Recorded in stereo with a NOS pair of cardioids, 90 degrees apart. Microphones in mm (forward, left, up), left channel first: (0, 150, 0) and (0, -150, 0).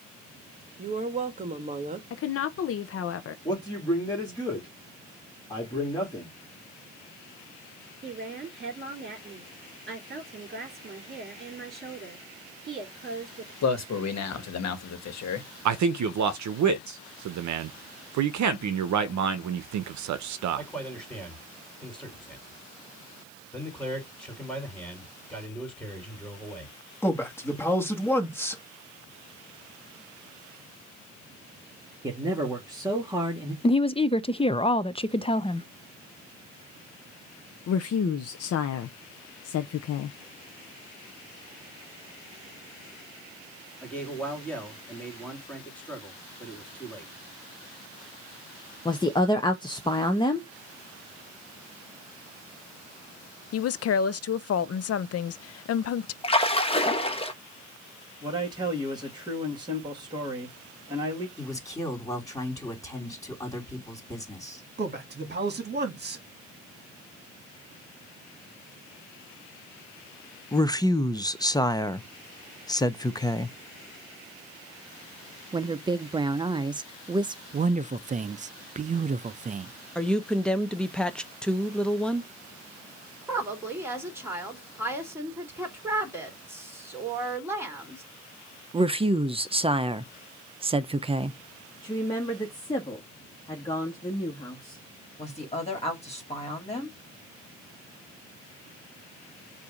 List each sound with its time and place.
0.8 s a woman speaking: 25° right, 1.5 m
2.1 s a woman speaking: 50° left, 0.8 m
3.5 s a man speaking: 10° left, 2 m
8.0 s a woman speaking: 30° right, 3 m
13.6 s a man speaking: 60° left, 1.5 m
15.7 s a man speaking: 70° right, 0.7 m
20.6 s a man speaking: 10° left, 3 m
27.0 s a man speaking: 5° left, 1.8 m
32.0 s a man speaking: 10° right, 2.0 m
33.6 s a woman speaking: 20° left, 0.6 m
37.7 s a woman speaking: 55° left, 0.6 m
43.8 s a man speaking: 5° left, 2.5 m
48.9 s a woman speaking: 15° left, 0.7 m
53.5 s a woman speaking: 55° left, 0.5 m
56.2 s a splash: 20° left, 1.1 m
58.2 s a man speaking: 15° right, 2.5 m
61.4 s a man speaking: 10° left, 3 m
64.8 s a man speaking: 35° right, 2.0 m
70.5 s a woman speaking: 15° left, 0.7 m
75.5 s a woman speaking: 15° right, 0.7 m
77.5 s a man speaking: 25° right, 0.6 m
80.0 s a woman speaking: 5° left, 0.8 m
83.3 s a woman speaking: 10° right, 3 m
88.7 s a woman speaking: 20° right, 0.8 m
91.8 s a woman speaking: 15° left, 1.7 m
95.2 s a woman speaking: 20° left, 2 m